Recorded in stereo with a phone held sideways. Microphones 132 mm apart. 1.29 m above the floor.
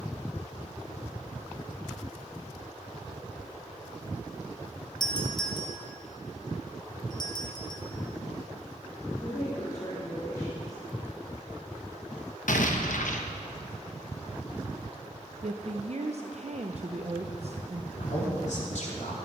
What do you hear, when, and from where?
5.0 s a doorbell: 30° left (ahead or behind), 1.7 m
9.2 s a woman speaking: 30° left (ahead or behind), 3 m
12.5 s an explosion: 80° left, 1.0 m
15.4 s a woman speaking: 55° right (ahead or behind), 0.6 m
17.9 s a man speaking: 65° left (ahead or behind), 3.5 m